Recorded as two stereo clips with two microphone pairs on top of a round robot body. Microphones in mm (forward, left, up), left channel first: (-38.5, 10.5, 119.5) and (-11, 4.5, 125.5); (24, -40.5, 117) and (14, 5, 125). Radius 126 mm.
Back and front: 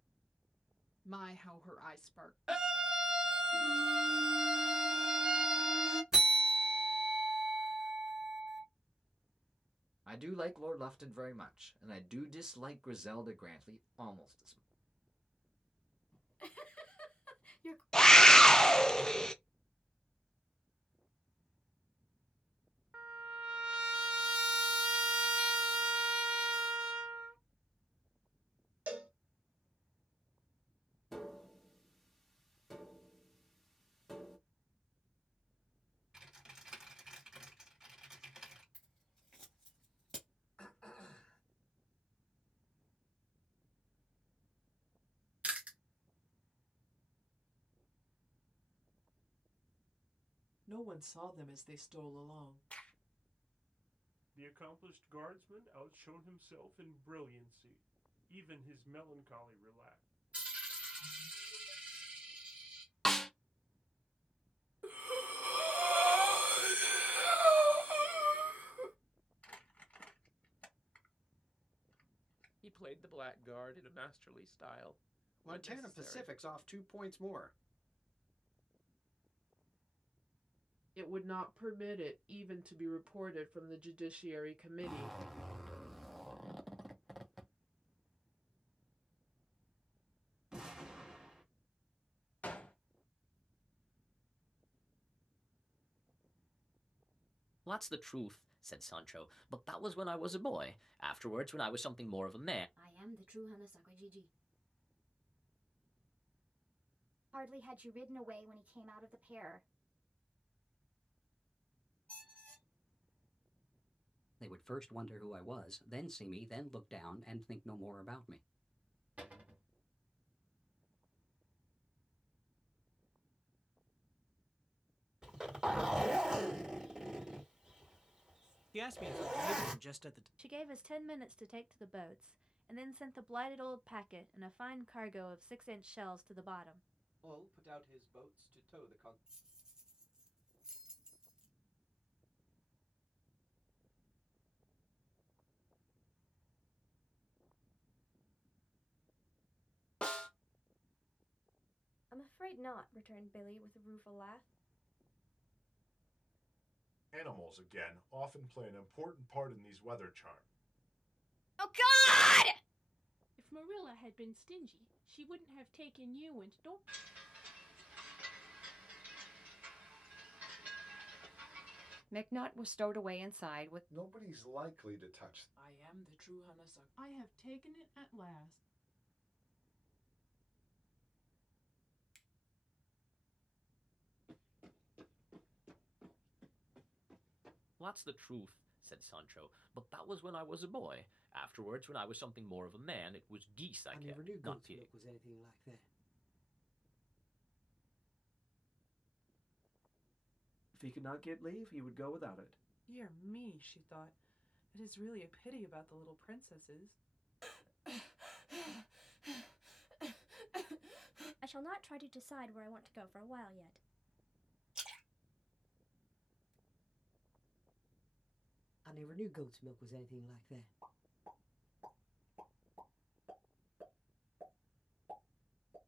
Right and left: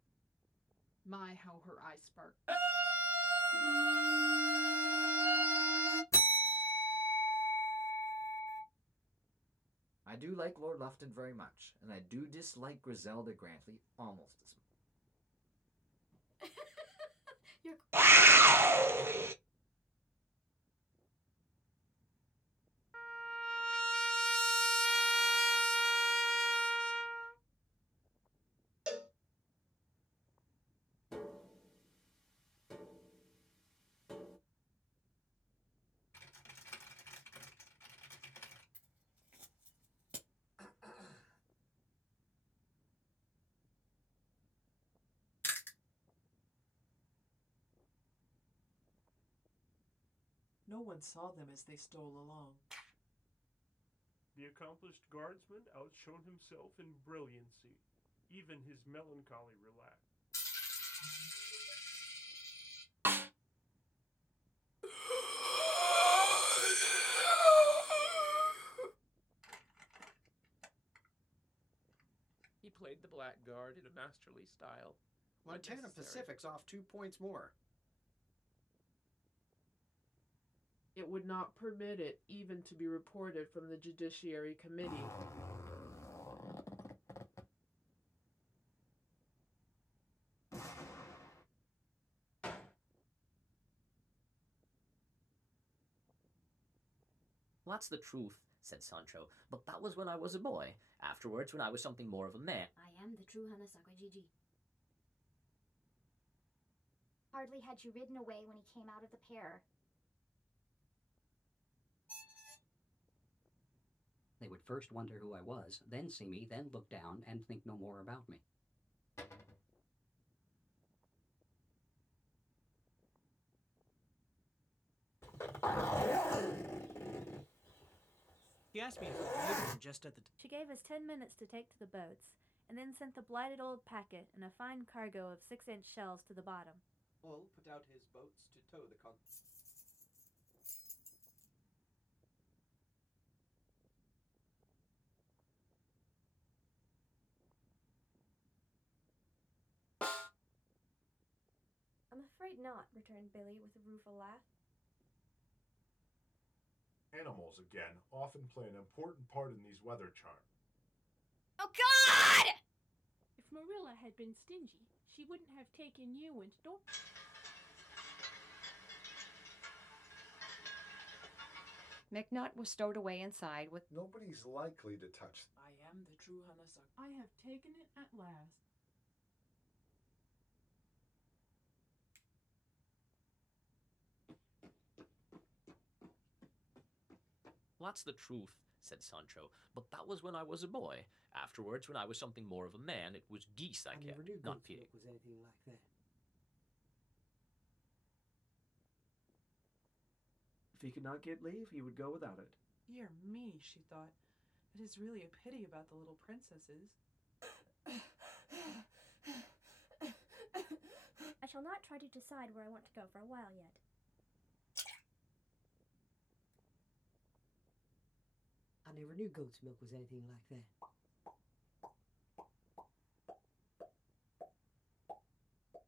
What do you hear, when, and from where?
1.1 s a woman speaking: 135° right, 0.8 m
2.5 s a scream: 60° left, 1.0 m
6.1 s a bell: 85° right, 1.8 m
10.1 s a man speaking: 65° left, 0.7 m
16.1 s a giggle: 165° right, 1.5 m
17.9 s a scream: 130° left, 0.8 m
22.9 s a trumpet: 25° right, 1.1 m
28.9 s a cowbell: 30° left, 0.7 m
31.1 s tapping: 135° right, 1.3 m
36.1 s typing on a keyboard: 85° right, 1.9 m
38.7 s scissors: 65° left, 0.6 m
40.6 s throat clearing: 150° right, 1.5 m
45.4 s chewing: 50° right, 1.2 m
50.7 s a woman speaking: 85° right, 2 m
52.7 s a crack: 170° right, 1.1 m
54.4 s a man speaking: 25° right, 1.1 m
60.3 s a dropped coin: 55° right, 0.6 m
63.0 s a snare drum: 125° left, 0.6 m
64.8 s breathing: straight ahead, 0.9 m
69.4 s crumpling: 170° right, 1.5 m
72.6 s a woman speaking: 145° right, 0.6 m
75.5 s a man speaking: 160° right, 1.2 m
81.0 s a woman speaking: 60° right, 1.0 m
84.8 s a zipper: 105° right, 0.5 m
90.5 s an explosion: 80° right, 1.2 m
92.4 s a gunshot: 150° right, 0.5 m
97.7 s a man speaking: 105° left, 0.6 m
102.8 s a woman speaking: 30° right, 1.8 m
107.3 s a woman speaking: 35° right, 1.2 m
112.1 s a squeak: 140° right, 0.8 m
114.4 s a man speaking: 130° right, 0.6 m
119.2 s a cupboard door: 50° right, 1.5 m
125.2 s a zipper: 80° right, 1.8 m
128.7 s a man speaking: 125° right, 0.6 m
130.4 s a woman speaking: 50° left, 0.5 m
137.2 s a man speaking: 45° right, 1.5 m
139.3 s keys jangling: 80° right, 0.7 m
150.0 s a snare drum: 140° right, 1.1 m
152.1 s a woman speaking: 155° left, 0.9 m
157.1 s a man speaking: 105° right, 1.4 m
161.6 s a shout: 155° right, 0.6 m
163.4 s a woman speaking: 55° left, 0.6 m
166.9 s a chime: 35° right, 1.0 m
172.1 s a woman speaking: 25° left, 0.6 m
173.9 s a man speaking: 40° right, 1.6 m
175.6 s a woman speaking: 85° right, 2 m
177.0 s a woman speaking: 145° left, 1.3 m
182.2 s a finger snap: 100° left, 1.2 m
184.3 s footsteps: 10° left, 1.0 m; by 187.6 s 80° right, 1.8 m
187.8 s a man speaking: 15° left, 0.5 m
193.9 s a man speaking: 125° left, 0.9 m
200.7 s a man speaking: 140° right, 0.9 m
202.9 s a woman speaking: straight behind, 0.9 m
207.4 s breathing: 80° left, 0.7 m
211.4 s a woman speaking: 95° left, 0.7 m
214.8 s a splash: 80° right, 1.9 m
218.8 s a man speaking: 140° right, 0.7 m
220.8 s a pop: 15° right, 0.9 m